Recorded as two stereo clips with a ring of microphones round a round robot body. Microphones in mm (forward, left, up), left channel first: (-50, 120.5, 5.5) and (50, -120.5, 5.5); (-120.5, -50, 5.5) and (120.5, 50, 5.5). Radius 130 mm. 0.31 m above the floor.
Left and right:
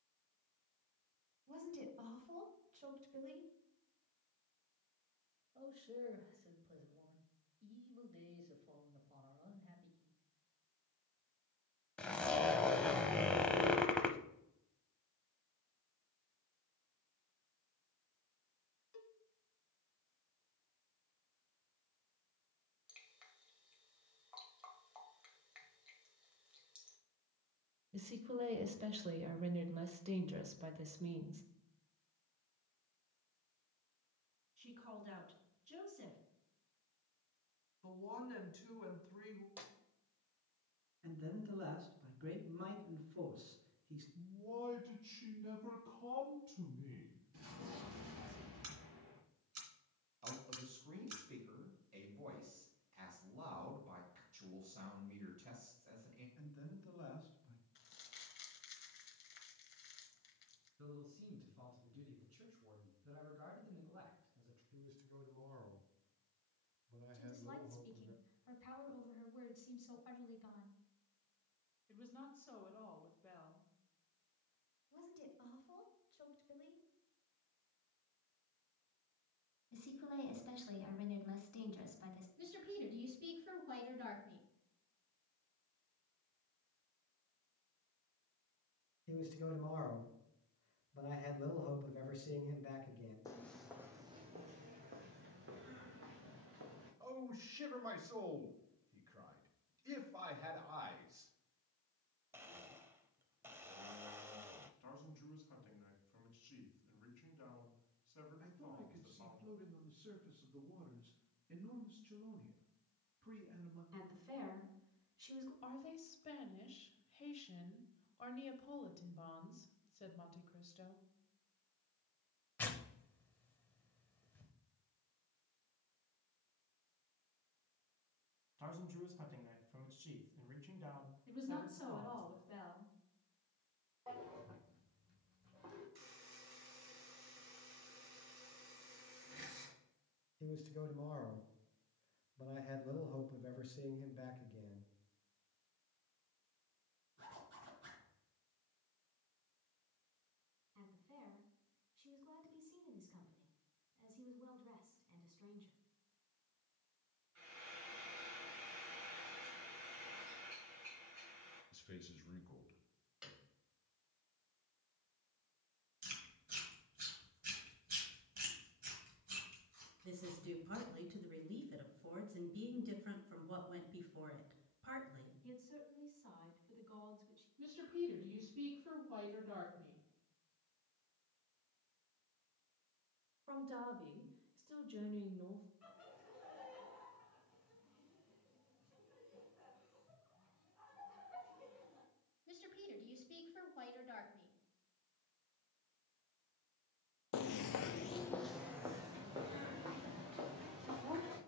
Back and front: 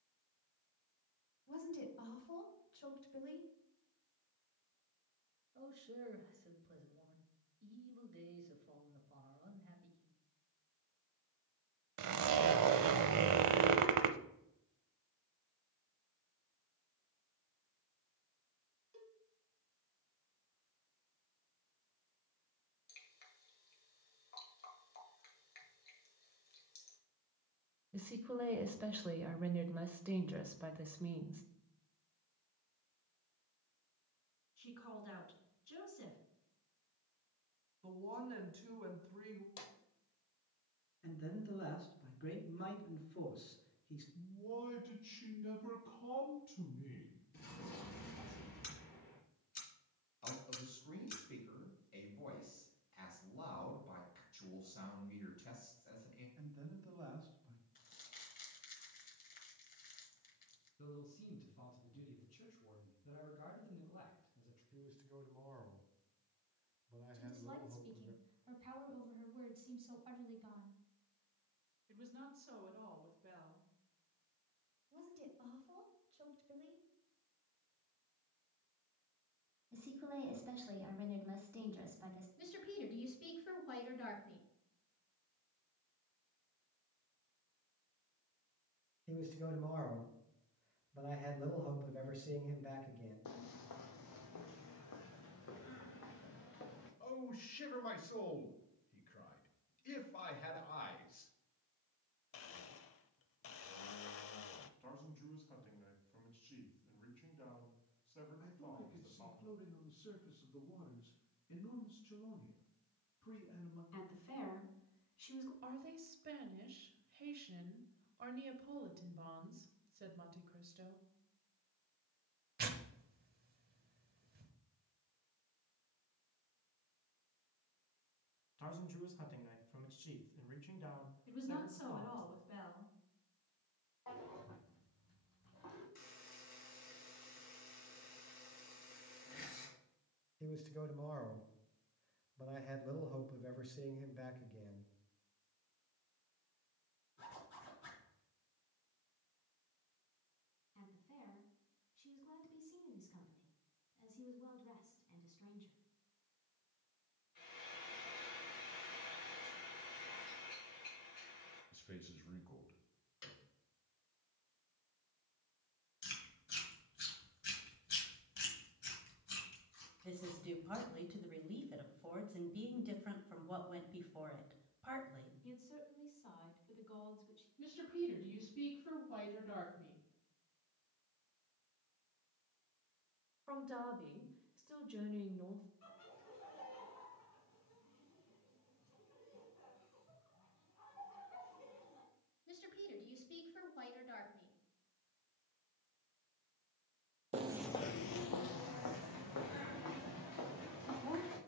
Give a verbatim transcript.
"Wasn't it awful?" choked Billy. "Oh, sure," said the pleasant woman. "Evil days have fallen upon our unhappy king." The sequelae especially are rendered less dangerous by this means. She called out, "Joseph!" "The one and two and three who..." And then the last, by great might and force, he... "Why did she never come to me?" Out of the screen speaker, a voice, as loud by actual sound meter tests as an... And then the last, by... Though it'll seem to fall to the duty of the churchwarden, that I regarded the neglect as a... She was to go tomorrow, but I had little hope. She was light speaking. Her power over her words seemed so utterly gone. It was not so at all with Belle. "Wasn't it awful?" choked Billy. The sequelae especially are rendered less dangerous by this... Mister Peter, do you speak for white or dark meat? He was to go tomorrow, but I had little hope of ever seeing him back again. "Oh, shiver my soul!" he cried. "If I had eyes!" Tarzan drew his hunting knife from its sheath and, reaching down, severed the thongs that bound them. I thought I could see floating on the surface of the waters enormous chelonia, pre-anima... At the fair, she was... "Are they Spanish, Haytian, or Neapolitan bonds?" said Monte Cristo. Tarzan drew his hunting knife from its sheath and, reaching down... It was not so at all with Belle. He was to go tomorrow, but I had little hope of ever seeing him back again. At the fair, she was glad to be seen in his company, as he was well dressed and a stranger. His face is wrinkled. This is due partly to the relief it affords in being different from what went before it. Partly... He had certainly sighed for the gods which... Mister Peter, do you speak for white or dark meat? From Derby, still journeying north... Mister Peter, do you speak for white or dark meat?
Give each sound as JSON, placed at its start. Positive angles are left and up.
{"t": 1.5, "sound": "a woman speaking", "azimuth_deg": -120, "distance_m": 2.5}
{"t": 5.5, "sound": "a man speaking", "azimuth_deg": -10, "distance_m": 1.2}
{"t": 12.0, "sound": "a zipper", "azimuth_deg": 25, "distance_m": 0.6}
{"t": 18.9, "sound": "a cowbell", "azimuth_deg": 90, "distance_m": 0.7}
{"t": 22.9, "sound": "dripping", "azimuth_deg": -150, "distance_m": 1.7}
{"t": 27.9, "sound": "a woman speaking", "azimuth_deg": -50, "distance_m": 0.9}
{"t": 34.6, "sound": "a woman speaking", "azimuth_deg": -130, "distance_m": 3.5}
{"t": 37.8, "sound": "a woman speaking", "azimuth_deg": 90, "distance_m": 2.0}
{"t": 39.6, "sound": "a drawer", "azimuth_deg": -150, "distance_m": 2.5}
{"t": 41.0, "sound": "a man speaking", "azimuth_deg": -110, "distance_m": 3.0}
{"t": 44.1, "sound": "a man speaking", "azimuth_deg": -100, "distance_m": 4.5}
{"t": 47.3, "sound": "an explosion", "azimuth_deg": -105, "distance_m": 3.0}
{"t": 48.6, "sound": "scissors", "azimuth_deg": -100, "distance_m": 2.5}
{"t": 50.2, "sound": "a man speaking", "azimuth_deg": -115, "distance_m": 1.9}
{"t": 56.4, "sound": "a man speaking", "azimuth_deg": 95, "distance_m": 2.0}
{"t": 57.8, "sound": "crumpling", "azimuth_deg": 155, "distance_m": 1.2}
{"t": 60.8, "sound": "a man speaking", "azimuth_deg": -95, "distance_m": 4.0}
{"t": 64.7, "sound": "a man speaking", "azimuth_deg": -60, "distance_m": 1.6}
{"t": 67.1, "sound": "a woman speaking", "azimuth_deg": 90, "distance_m": 2.0}
{"t": 71.9, "sound": "a woman speaking", "azimuth_deg": 35, "distance_m": 1.5}
{"t": 74.9, "sound": "a woman speaking", "azimuth_deg": 80, "distance_m": 1.9}
{"t": 79.7, "sound": "a woman speaking", "azimuth_deg": 100, "distance_m": 2.0}
{"t": 82.4, "sound": "a woman speaking", "azimuth_deg": -120, "distance_m": 3.0}
{"t": 89.1, "sound": "a man speaking", "azimuth_deg": 115, "distance_m": 1.9}
{"t": 93.2, "sound": "footsteps", "azimuth_deg": -170, "distance_m": 0.9}
{"t": 97.0, "sound": "a man speaking", "azimuth_deg": -135, "distance_m": 1.5}
{"t": 102.3, "sound": "a blender", "azimuth_deg": -145, "distance_m": 0.6}
{"t": 104.8, "sound": "a man speaking", "azimuth_deg": 120, "distance_m": 2.0}
{"t": 108.4, "sound": "a man speaking", "azimuth_deg": -125, "distance_m": 3.5}
{"t": 113.9, "sound": "a woman speaking", "azimuth_deg": -145, "distance_m": 3.5}
{"t": 115.6, "sound": "a woman speaking", "azimuth_deg": 60, "distance_m": 1.1}
{"t": 122.6, "sound": "tearing paper", "azimuth_deg": 35, "distance_m": 1.0}
{"t": 128.6, "sound": "a man speaking", "azimuth_deg": -145, "distance_m": 1.8}
{"t": 131.3, "sound": "a woman speaking", "azimuth_deg": -150, "distance_m": 2.5}
{"t": 134.1, "sound": "a drawer", "azimuth_deg": -140, "distance_m": 3.5}
{"t": 135.9, "sound": "a buzzer", "azimuth_deg": -105, "distance_m": 2.5}
{"t": 140.4, "sound": "a man speaking", "azimuth_deg": 115, "distance_m": 1.2}
{"t": 147.2, "sound": "a zipper", "azimuth_deg": -110, "distance_m": 4.0}
{"t": 150.8, "sound": "a woman speaking", "azimuth_deg": -95, "distance_m": 3.5}
{"t": 157.3, "sound": "frying", "azimuth_deg": -105, "distance_m": 4.0}
{"t": 161.7, "sound": "a man speaking", "azimuth_deg": 125, "distance_m": 1.1}
{"t": 163.2, "sound": "a piano", "azimuth_deg": -155, "distance_m": 1.3}
{"t": 166.0, "sound": "chewing", "azimuth_deg": -115, "distance_m": 2.0}
{"t": 170.0, "sound": "a woman speaking", "azimuth_deg": -60, "distance_m": 2.0}
{"t": 175.4, "sound": "a woman speaking", "azimuth_deg": -95, "distance_m": 2.5}
{"t": 177.6, "sound": "a woman speaking", "azimuth_deg": -100, "distance_m": 4.0}
{"t": 183.5, "sound": "a woman speaking", "azimuth_deg": -60, "distance_m": 1.5}
{"t": 185.8, "sound": "laughter", "azimuth_deg": -155, "distance_m": 2.5}
{"t": 192.5, "sound": "a woman speaking", "azimuth_deg": 165, "distance_m": 1.9}
{"t": 197.3, "sound": "footsteps", "azimuth_deg": 85, "distance_m": 0.7}